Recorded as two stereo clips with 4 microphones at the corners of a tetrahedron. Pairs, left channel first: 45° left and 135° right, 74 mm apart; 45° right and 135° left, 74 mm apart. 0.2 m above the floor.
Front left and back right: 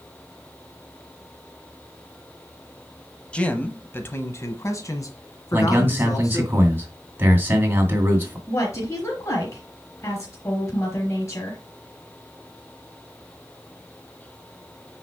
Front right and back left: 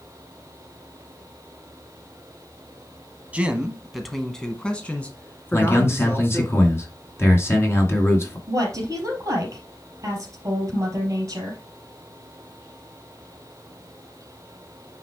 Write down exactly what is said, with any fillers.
Jim, between two questions, like young sapling sequoias, they're sending out their roots. What did he look like? Asked Old Mother Nature.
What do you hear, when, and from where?
3.3 s a man speaking: 100° left, 1.0 m; by 6.5 s 10° left, 2 m
5.5 s a man speaking: 80° right, 2 m
8.5 s a woman speaking: 95° left, 4 m